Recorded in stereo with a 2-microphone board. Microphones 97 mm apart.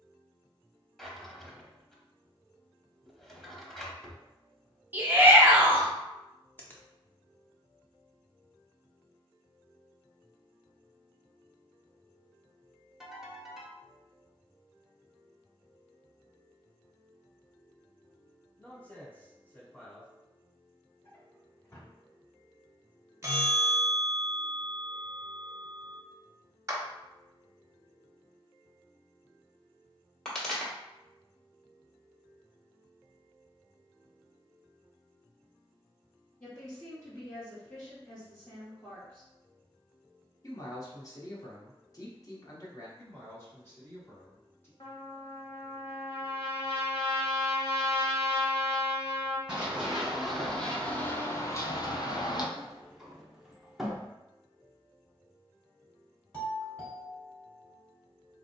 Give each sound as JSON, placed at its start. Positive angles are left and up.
{"t": 1.0, "sound": "a drawer", "side_deg": 5, "distance_m": 0.7}
{"t": 4.9, "sound": "a shout", "side_deg": -20, "distance_m": 0.7}
{"t": 6.6, "sound": "a finger snap", "side_deg": 20, "distance_m": 0.6}
{"t": 13.0, "sound": "a ringtone", "side_deg": -5, "distance_m": 0.9}
{"t": 18.6, "sound": "a man speaking", "side_deg": 20, "distance_m": 1.5}
{"t": 21.1, "sound": "a drawer", "side_deg": 20, "distance_m": 0.9}
{"t": 23.2, "sound": "a bell", "side_deg": -30, "distance_m": 0.6}
{"t": 26.7, "sound": "a clap", "side_deg": -35, "distance_m": 0.7}
{"t": 30.2, "sound": "a pop", "side_deg": 10, "distance_m": 1.1}
{"t": 36.4, "sound": "a woman speaking", "side_deg": 25, "distance_m": 1.0}
{"t": 40.4, "sound": "a man speaking", "side_deg": 40, "distance_m": 0.9}
{"t": 43.0, "sound": "a man speaking", "side_deg": 25, "distance_m": 1.2}
{"t": 44.8, "sound": "a trumpet", "side_deg": 65, "distance_m": 0.7}
{"t": 49.5, "sound": "running footsteps", "side_deg": -10, "distance_m": 1.2}
{"t": 52.6, "sound": "a sliding door", "side_deg": -5, "distance_m": 0.6}
{"t": 56.3, "sound": "a doorbell", "side_deg": 10, "distance_m": 1.9}